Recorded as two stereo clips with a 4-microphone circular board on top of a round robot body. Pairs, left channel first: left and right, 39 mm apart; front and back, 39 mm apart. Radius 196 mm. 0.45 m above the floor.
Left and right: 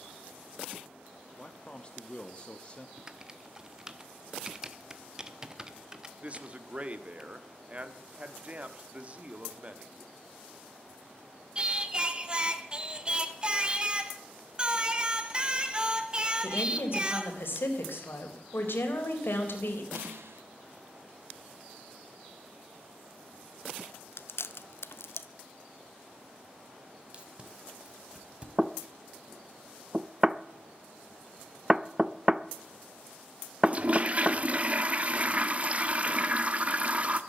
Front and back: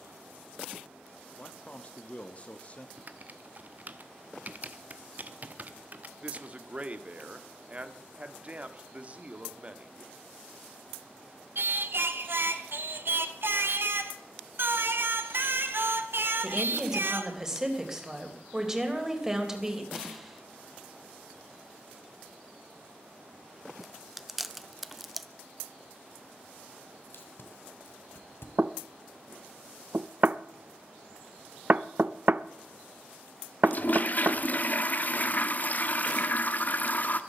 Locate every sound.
1.4 s a man speaking: 40° left, 1.4 m
3.0 s typing on a keyboard: 155° right, 1.4 m
6.2 s a man speaking: 135° right, 1.7 m
11.6 s singing: 155° right, 1.0 m
16.4 s a woman speaking: 100° left, 3.5 m
19.9 s a snare drum: 95° right, 2.5 m
23.8 s chewing: 90° left, 0.6 m
27.1 s tape being pulled: 30° right, 2.0 m
28.6 s knocking: 160° right, 0.6 m
33.6 s a toilet flushing: 40° right, 1.1 m